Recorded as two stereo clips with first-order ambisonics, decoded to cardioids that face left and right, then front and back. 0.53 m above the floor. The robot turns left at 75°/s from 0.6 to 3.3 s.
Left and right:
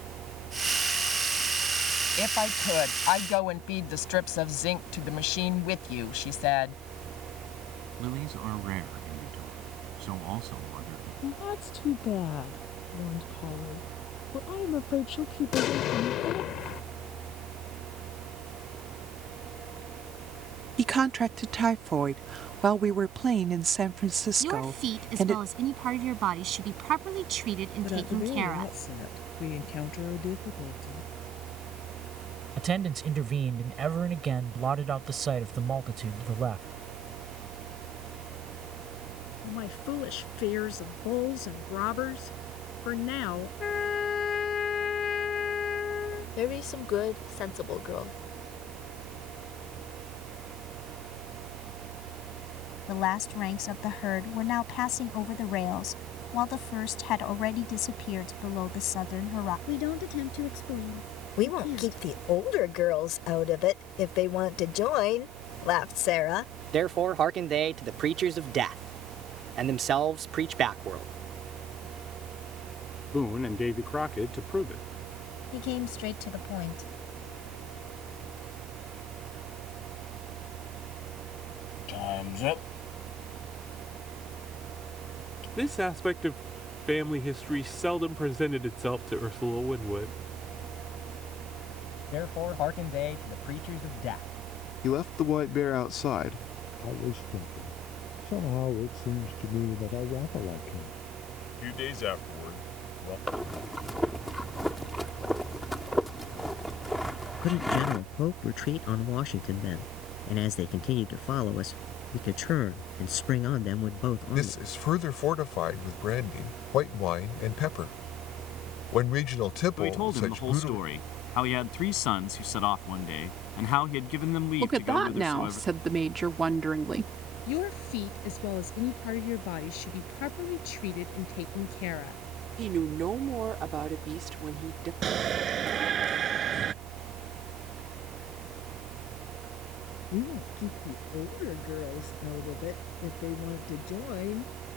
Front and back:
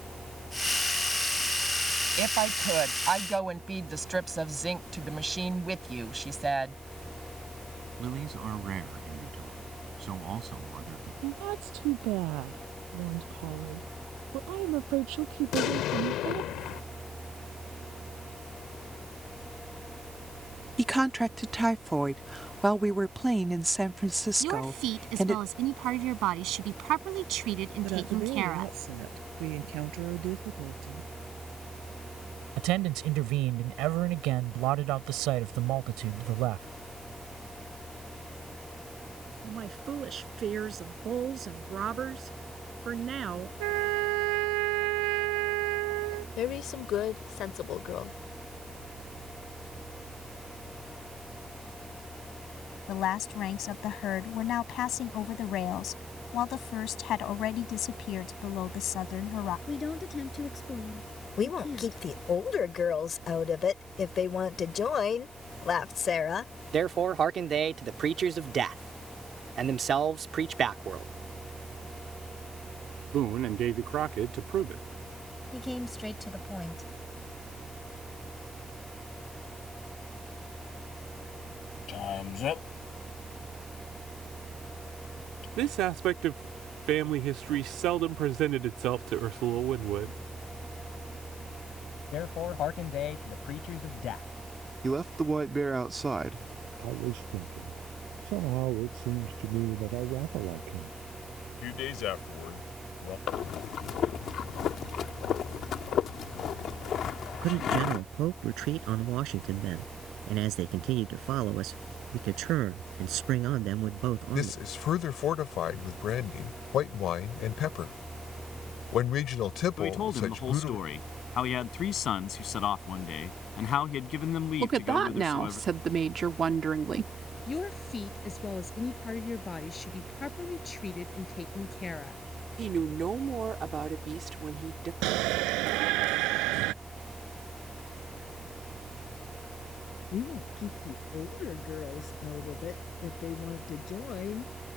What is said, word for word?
If I could, I'd go and feed the strips of zinc to the machine with you, she said. Lilies are rare in Utah, so also are there. That's too bad, mourned Polly. Well, I am afraid she'll keep away from me. He contracted typhoid while we were playing in San Francisco. Your feet, as well as any part of your body, should be properly treated and taken care of. We encounter a difficulty. Attendants intervened and ever and again blotted out the sight of the multitude to the left. My foolish fears of bulls and robbers, for now. Marry some good, sensible girl. The last ranks of the herd were now passing over the rails, while the first had already disappeared below the southern horizon. We don't attempt to explain. We won't keep the older girls out of it if they want to join, laughed Sarah. Therefore hearken they to the preachers of death, and themselves preach backworld. Boone and Davy Crockett to prove it. He came straight to the point. Time's up. This aspect of family history seldom presented itself to Ursula Winwood. Therefore hearken they to the preachers of death. He left the white bear outside. I was thinking. Somehow it seems to me that I rather like him. A few days afterward, well... Could a general hope retreat on Washington then? And as they continued to follow us, we could turn and spring on them with both armies. This is further fortified with brandy, white wine, and pepper. When Regional Tipple... We told him the whole story. How he had three sons who set off one day, and how he had given them leave to go whithersoever. Look at that now, said the Major wonderingly. Your feet, as well as any part of your body, should be properly treated and taken care of. He knew no more about a beast when he dipped. We won't keep the older girls out of it if they want to join,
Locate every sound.
2.2 s a woman speaking: 175° right; by 6.8 s 100° left
8.0 s a man speaking: 120° right
11.2 s a woman speaking: 145° left
15.4 s an explosion: 40° left
20.8 s a woman speaking: 100° right
24.4 s a woman speaking: 135° right
27.8 s a woman speaking: 145° left
32.6 s a man speaking: 150° right
39.4 s a woman speaking: 115° left
43.6 s a trumpet: 160° left
46.4 s a woman speaking: 45° left
52.9 s a woman speaking: 50° left
59.7 s a woman speaking: 75° left
61.4 s a woman speaking: 65° left
66.7 s a man speaking: 125° right
73.1 s a man speaking: 170° left
75.5 s a woman speaking: 85° left
81.9 s a man speaking: 55° left
85.6 s a man speaking: 175° right
92.1 s a man speaking: 50° left
94.8 s a man speaking: 110° left
96.8 s a man speaking: 145° left
101.6 s a man speaking: 40° left
103.3 s breathing: straight ahead
107.4 s a man speaking: 135° left
114.3 s a man speaking: 50° left
119.8 s a man speaking: 60° left
124.6 s a woman speaking: 140° right
127.5 s a woman speaking: 75° left
132.6 s a woman speaking: 125° right
135.0 s a shout: 150° right
140.1 s a woman speaking: 60° left